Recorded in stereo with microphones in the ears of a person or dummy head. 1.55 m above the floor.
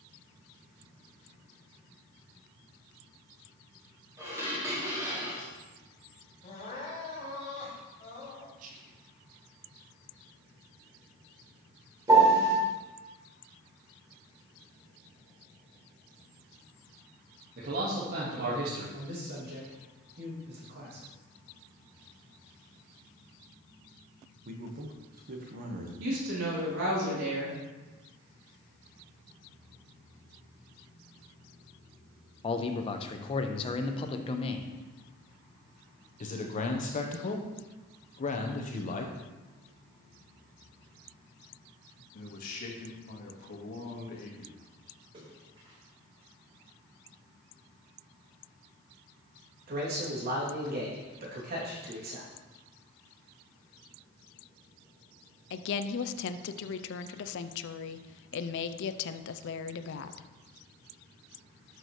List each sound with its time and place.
4.2 s dishes clattering: 15° right (ahead or behind), 2 m
6.4 s crying: 40° left (ahead or behind), 2.5 m
8.6 s whispering: 45° right (ahead or behind), 0.8 m
12.1 s a piano: 15° right (ahead or behind), 1.8 m
17.6 s a man speaking: 55° right (ahead or behind), 1.8 m
18.9 s a man speaking: 60° right (ahead or behind), 2.5 m
24.4 s a man speaking: 50° right (ahead or behind), 1.5 m
26.0 s a woman speaking: 85° right, 3.5 m
32.4 s a man speaking: 35° left (ahead or behind), 0.9 m
36.2 s a man speaking: 40° left (ahead or behind), 1.1 m
42.1 s a man speaking: 50° left (ahead or behind), 1.6 m
45.1 s a splash: 35° right (ahead or behind), 4.5 m
49.7 s a man speaking: 60° right (ahead or behind), 3 m
55.5 s a woman speaking: 65° left (ahead or behind), 0.6 m